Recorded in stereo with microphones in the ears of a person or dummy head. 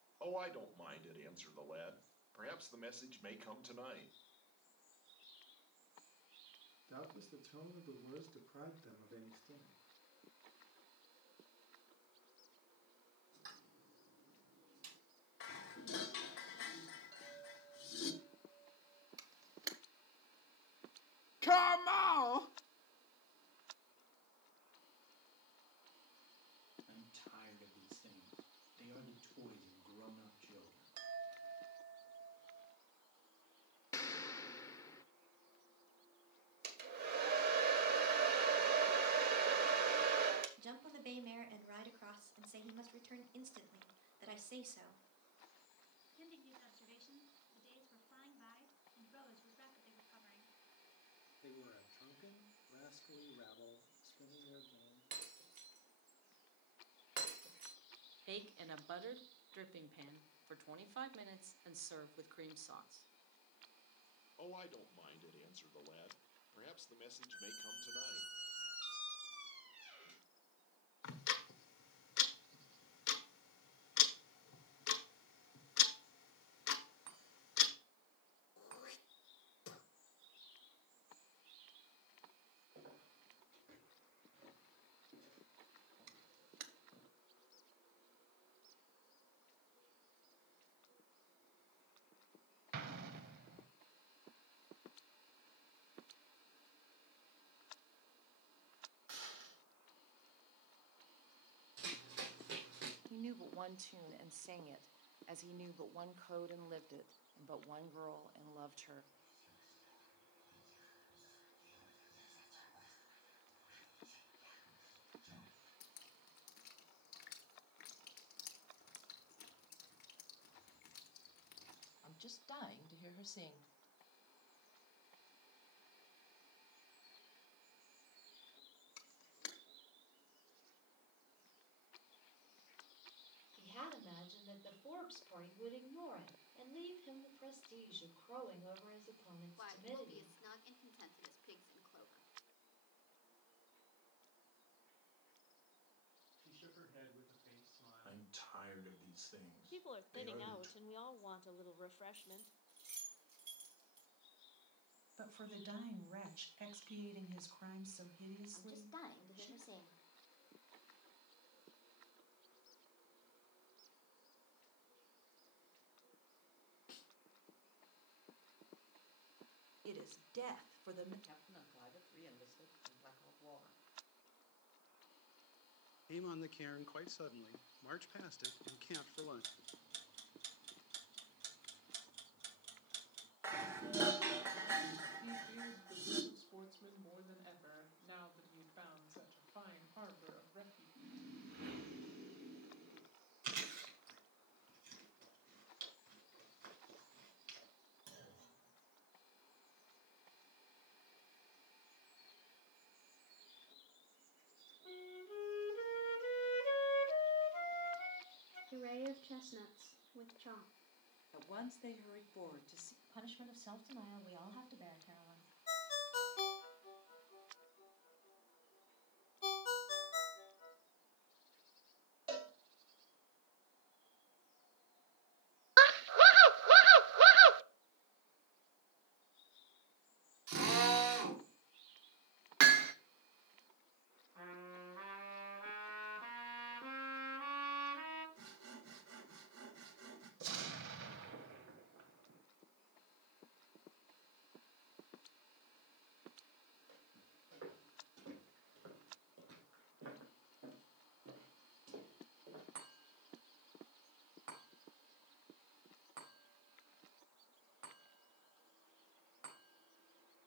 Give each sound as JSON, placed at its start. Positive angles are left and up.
{"t": 0.2, "sound": "a man speaking", "side_deg": -10, "distance_m": 1.4}
{"t": 6.9, "sound": "a man speaking", "side_deg": -70, "distance_m": 3.5}
{"t": 13.3, "sound": "a pop", "side_deg": -45, "distance_m": 4.5}
{"t": 15.4, "sound": "dishes clattering", "side_deg": 60, "distance_m": 1.4}
{"t": 17.1, "sound": "a chime", "side_deg": -15, "distance_m": 7.5}
{"t": 19.2, "sound": "a camera shutter", "side_deg": -10, "distance_m": 1.0}
{"t": 21.4, "sound": "a shout", "side_deg": 25, "distance_m": 0.7}
{"t": 26.9, "sound": "a man speaking", "side_deg": -45, "distance_m": 4.0}
{"t": 31.0, "sound": "a chime", "side_deg": -85, "distance_m": 0.9}
{"t": 33.9, "sound": "an explosion", "side_deg": 25, "distance_m": 0.6}
{"t": 36.6, "sound": "a hair dryer", "side_deg": -60, "distance_m": 1.2}
{"t": 40.6, "sound": "a woman speaking", "side_deg": -45, "distance_m": 2.0}
{"t": 46.2, "sound": "a woman speaking", "side_deg": 10, "distance_m": 3.5}
{"t": 51.4, "sound": "a man speaking", "side_deg": 50, "distance_m": 0.8}
{"t": 55.1, "sound": "breaking glass", "side_deg": -55, "distance_m": 2.5}
{"t": 58.3, "sound": "a woman speaking", "side_deg": -65, "distance_m": 1.0}
{"t": 64.4, "sound": "a man speaking", "side_deg": 40, "distance_m": 1.0}
{"t": 67.3, "sound": "a squeak", "side_deg": 0, "distance_m": 3.0}
{"t": 71.0, "sound": "ticking", "side_deg": 65, "distance_m": 1.0}
{"t": 77.1, "sound": "a chime", "side_deg": -65, "distance_m": 3.0}
{"t": 78.6, "sound": "throat clearing", "side_deg": 70, "distance_m": 1.1}
{"t": 82.8, "sound": "footsteps", "side_deg": -45, "distance_m": 5.0}
{"t": 86.1, "sound": "a camera shutter", "side_deg": -60, "distance_m": 1.2}
{"t": 92.7, "sound": "an explosion", "side_deg": -45, "distance_m": 1.0}
{"t": 99.1, "sound": "a gunshot", "side_deg": -75, "distance_m": 5.0}
{"t": 101.8, "sound": "running footsteps", "side_deg": -60, "distance_m": 4.0}
{"t": 103.1, "sound": "a woman speaking", "side_deg": -45, "distance_m": 0.6}
{"t": 109.1, "sound": "whispering", "side_deg": -25, "distance_m": 3.5}
{"t": 115.8, "sound": "dripping", "side_deg": 40, "distance_m": 1.1}
{"t": 122.0, "sound": "a woman speaking", "side_deg": 30, "distance_m": 1.4}
{"t": 129.0, "sound": "a camera shutter", "side_deg": 75, "distance_m": 1.3}
{"t": 133.6, "sound": "a woman speaking", "side_deg": 10, "distance_m": 7.0}
{"t": 139.6, "sound": "a woman speaking", "side_deg": 65, "distance_m": 1.0}
{"t": 146.4, "sound": "a man speaking", "side_deg": -70, "distance_m": 3.5}
{"t": 148.0, "sound": "a man speaking", "side_deg": -35, "distance_m": 4.5}
{"t": 149.7, "sound": "a woman speaking", "side_deg": 25, "distance_m": 0.6}
{"t": 152.2, "sound": "keys jangling", "side_deg": -50, "distance_m": 4.0}
{"t": 155.2, "sound": "a woman speaking", "side_deg": -50, "distance_m": 1.9}
{"t": 158.5, "sound": "a woman speaking", "side_deg": 15, "distance_m": 1.2}
{"t": 166.9, "sound": "a snare drum", "side_deg": 50, "distance_m": 1.2}
{"t": 169.8, "sound": "a woman speaking", "side_deg": -80, "distance_m": 1.3}
{"t": 171.3, "sound": "a man speaking", "side_deg": 10, "distance_m": 1.6}
{"t": 176.1, "sound": "a man speaking", "side_deg": 75, "distance_m": 0.5}
{"t": 178.4, "sound": "ticking", "side_deg": -50, "distance_m": 2.0}
{"t": 183.4, "sound": "dishes clattering", "side_deg": -20, "distance_m": 1.2}
{"t": 185.2, "sound": "a woman speaking", "side_deg": -25, "distance_m": 1.9}
{"t": 190.9, "sound": "a whoosh", "side_deg": -50, "distance_m": 5.0}
{"t": 193.4, "sound": "chewing", "side_deg": -45, "distance_m": 4.0}
{"t": 198.1, "sound": "a clunk", "side_deg": -70, "distance_m": 2.0}
{"t": 204.8, "sound": "a flute", "side_deg": 40, "distance_m": 3.0}
{"t": 208.7, "sound": "a woman speaking", "side_deg": -35, "distance_m": 0.9}
{"t": 211.3, "sound": "a woman speaking", "side_deg": 45, "distance_m": 0.9}
{"t": 213.0, "sound": "a woman speaking", "side_deg": -25, "distance_m": 1.8}
{"t": 215.7, "sound": "a ringtone", "side_deg": 40, "distance_m": 1.2}
{"t": 222.3, "sound": "a cowbell", "side_deg": -35, "distance_m": 4.5}
{"t": 225.8, "sound": "a scream", "side_deg": -55, "distance_m": 0.5}
{"t": 230.5, "sound": "a drill", "side_deg": -70, "distance_m": 2.5}
{"t": 232.6, "sound": "hammering", "side_deg": -60, "distance_m": 0.7}
{"t": 234.3, "sound": "a trumpet", "side_deg": -15, "distance_m": 7.5}
{"t": 238.3, "sound": "sawing", "side_deg": -80, "distance_m": 1.8}
{"t": 240.4, "sound": "an explosion", "side_deg": -60, "distance_m": 1.5}
{"t": 246.9, "sound": "footsteps", "side_deg": -60, "distance_m": 5.0}
{"t": 252.8, "sound": "a chime", "side_deg": -75, "distance_m": 4.5}